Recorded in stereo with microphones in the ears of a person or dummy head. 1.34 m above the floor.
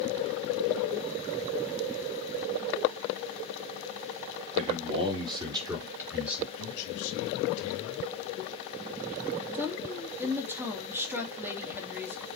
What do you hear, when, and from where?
4.5 s a man speaking: 40° right (ahead or behind), 4 m; by 6.5 s 10° right (ahead or behind), 3 m
6.6 s a man speaking: 80° left, 2 m
9.5 s a woman speaking: 20° right (ahead or behind), 2.5 m